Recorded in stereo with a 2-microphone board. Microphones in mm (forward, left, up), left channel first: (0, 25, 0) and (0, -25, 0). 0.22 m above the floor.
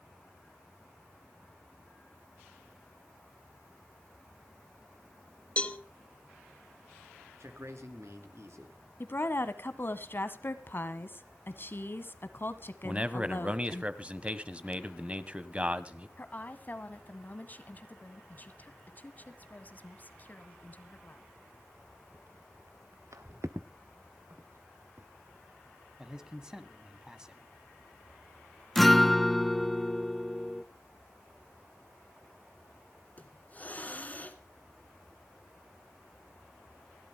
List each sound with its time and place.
5.6 s a cowbell: 25° left (ahead or behind), 1.2 m
7.4 s a man speaking: 65° right (ahead or behind), 3 m
9.0 s a woman speaking: 50° left (ahead or behind), 1.4 m
12.8 s a man speaking: 25° right (ahead or behind), 1.1 m
16.2 s a woman speaking: 35° left (ahead or behind), 1.6 m
22.1 s footsteps: 50° right (ahead or behind), 1.3 m; by 25.1 s 60° right (ahead or behind), 1.6 m
26.0 s a man speaking: 15° right (ahead or behind), 1.9 m
28.8 s a guitar: 5° left (ahead or behind), 0.8 m
33.2 s a hiss: 35° left (ahead or behind), 1.7 m